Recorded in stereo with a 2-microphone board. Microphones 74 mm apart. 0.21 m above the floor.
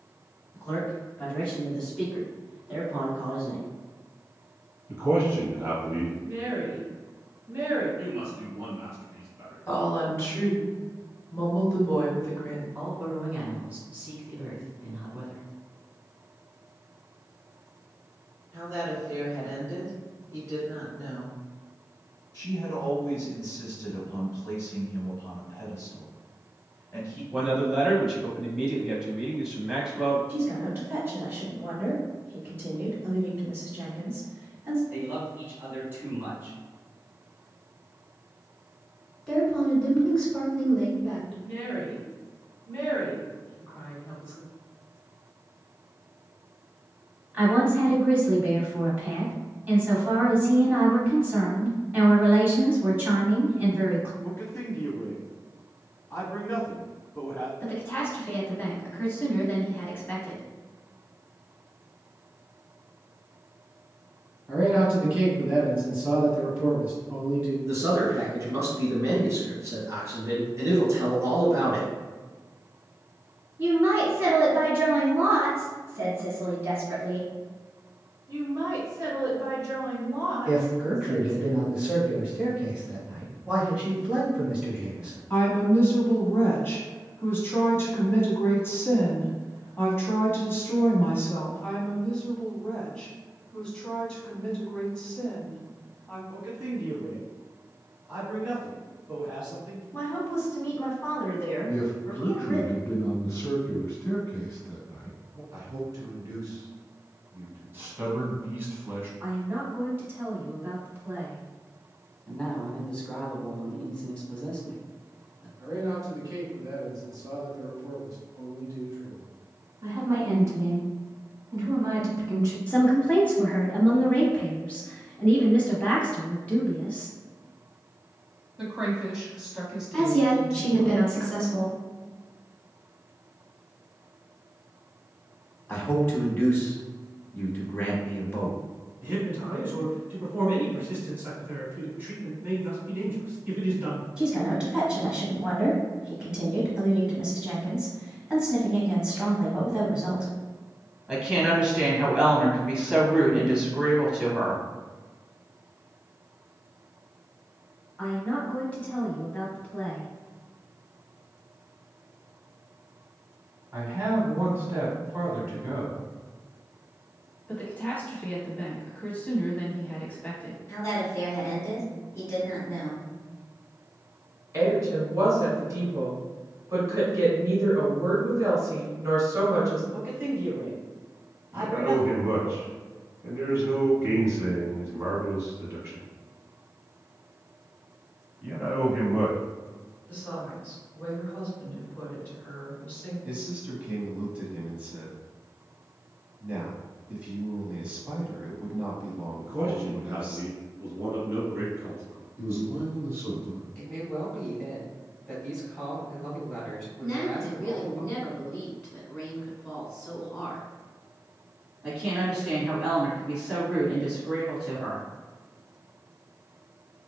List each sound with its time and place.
0.5 s a man speaking: 30° left (ahead or behind), 1.8 m; by 3.6 s 30° right (ahead or behind), 1.7 m
4.9 s a man speaking: 30° right (ahead or behind), 1.3 m
6.2 s a woman speaking: 35° right (ahead or behind), 1.9 m
8.0 s a man speaking: 35° right (ahead or behind), 1.6 m
9.7 s a woman speaking: 35° left (ahead or behind), 1.5 m
12.8 s a man speaking: 20° right (ahead or behind), 1.1 m
18.5 s a woman speaking: 35° right (ahead or behind), 1.9 m
22.3 s a man speaking: 35° left (ahead or behind), 1.3 m
27.3 s a man speaking: 5° right (ahead or behind), 1.0 m
30.3 s a woman speaking: 30° right (ahead or behind), 1.8 m
34.9 s a man speaking: 25° right (ahead or behind), 1.9 m
39.3 s a woman speaking: centre (ahead or behind), 1.4 m
41.4 s a woman speaking: 30° left (ahead or behind), 1.5 m
47.3 s a woman speaking: 25° right (ahead or behind), 1.4 m
54.2 s a man speaking: 40° left (ahead or behind), 1.5 m
57.6 s a woman speaking: 30° left (ahead or behind), 1.0 m
64.5 s a man speaking: 20° right (ahead or behind), 1.8 m
67.7 s a man speaking: 40° right (ahead or behind), 1.8 m
73.6 s a woman speaking: 30° right (ahead or behind), 1.8 m
78.3 s a woman speaking: 35° right (ahead or behind), 1.9 m
80.5 s a man speaking: 15° right (ahead or behind), 1.6 m
85.3 s a woman speaking: 30° left (ahead or behind), 1.1 m
91.6 s a woman speaking: 15° left (ahead or behind), 1.1 m
96.3 s a man speaking: 10° right (ahead or behind), 1.6 m
99.9 s a woman speaking: 35° left (ahead or behind), 1.1 m
101.7 s a man speaking: 40° left (ahead or behind), 1.9 m
105.5 s a man speaking: 55° right (ahead or behind), 1.9 m
107.7 s a man speaking: 30° right (ahead or behind), 1.2 m
109.2 s a woman speaking: 30° right (ahead or behind), 1.2 m
112.3 s a man speaking: 15° left (ahead or behind), 1.0 m
115.6 s a man speaking: 40° right (ahead or behind), 1.8 m
119.8 s a woman speaking: 40° right (ahead or behind), 2.0 m
122.7 s a woman speaking: 20° left (ahead or behind), 1.0 m
128.6 s a woman speaking: 5° right (ahead or behind), 1.1 m
129.9 s a woman speaking: 10° left (ahead or behind), 1.6 m
135.7 s a man speaking: 30° left (ahead or behind), 1.1 m
139.0 s a man speaking: 25° right (ahead or behind), 1.5 m
144.2 s a woman speaking: 10° right (ahead or behind), 1.1 m
151.1 s a woman speaking: 10° right (ahead or behind), 1.0 m
158.0 s a woman speaking: 20° left (ahead or behind), 1.0 m
163.7 s a man speaking: 30° right (ahead or behind), 1.1 m
167.5 s a woman speaking: 20° left (ahead or behind), 1.0 m
170.7 s a woman speaking: 35° left (ahead or behind), 1.6 m
174.5 s a woman speaking: 45° right (ahead or behind), 1.9 m
179.9 s a man speaking: 25° right (ahead or behind), 1.4 m
181.5 s a man speaking: 40° right (ahead or behind), 1.8 m
188.4 s a man speaking: 10° right (ahead or behind), 1.0 m
190.1 s a woman speaking: 25° left (ahead or behind), 1.6 m
193.2 s a man speaking: 15° right (ahead or behind), 1.0 m
199.4 s a man speaking: 35° right (ahead or behind), 1.5 m
202.4 s a man speaking: 30° right (ahead or behind), 1.5 m
203.8 s a man speaking: 10° left (ahead or behind), 1.4 m
207.0 s a woman speaking: 20° left (ahead or behind), 1.6 m
211.8 s a woman speaking: 15° right (ahead or behind), 1.3 m